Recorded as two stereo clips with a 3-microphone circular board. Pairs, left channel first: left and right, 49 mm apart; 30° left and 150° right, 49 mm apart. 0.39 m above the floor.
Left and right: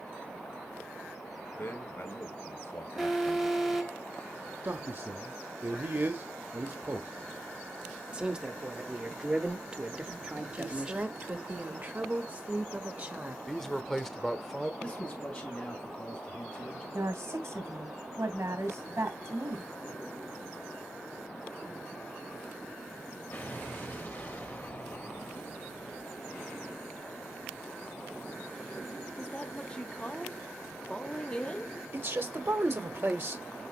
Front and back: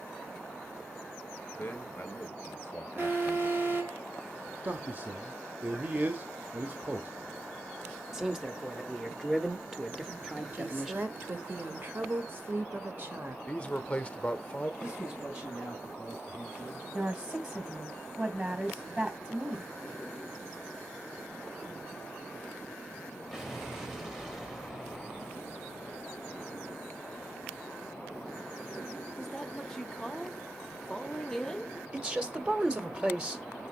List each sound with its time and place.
1.6 s a man speaking: 65° left, 2 m
3.0 s an alarm: straight behind, 1.9 m
4.6 s a man speaking: 115° right, 1.1 m
8.1 s a man speaking: 80° right, 0.9 m
10.5 s a woman speaking: 140° right, 1.4 m
13.5 s a man speaking: 20° left, 0.8 m
14.8 s a man speaking: 145° left, 3.5 m
16.9 s a woman speaking: 95° right, 2.5 m
23.3 s an explosion: 130° left, 1.5 m
29.2 s a woman speaking: 90° left, 0.8 m
31.9 s a man speaking: 85° right, 1.2 m